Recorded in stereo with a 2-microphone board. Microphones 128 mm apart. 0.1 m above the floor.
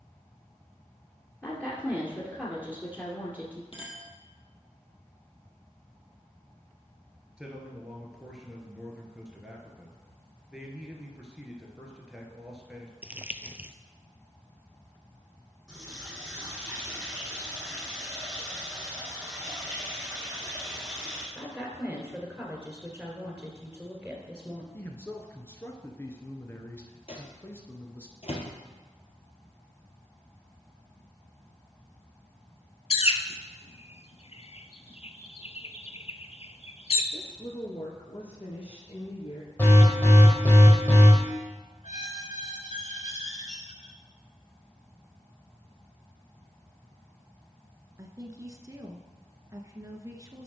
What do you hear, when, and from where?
1.4 s a woman speaking: 10° left (ahead or behind), 2 m
3.7 s a clink: 45° left (ahead or behind), 2 m
7.4 s a man speaking: 5° right (ahead or behind), 2 m
13.0 s crumpling: 10° right (ahead or behind), 0.7 m
15.7 s a running tap: 5° right (ahead or behind), 3.5 m
21.4 s a woman speaking: centre (ahead or behind), 1.9 m
24.7 s a man speaking: 20° left (ahead or behind), 1.3 m
27.1 s a microwave: 55° left (ahead or behind), 2 m
32.9 s a bird: 55° left (ahead or behind), 0.7 m
37.1 s a woman speaking: 45° left (ahead or behind), 2.5 m
39.6 s an alarm: 10° left (ahead or behind), 4 m
41.8 s a squeak: 80° left, 2 m
48.0 s a woman speaking: 25° right (ahead or behind), 1.1 m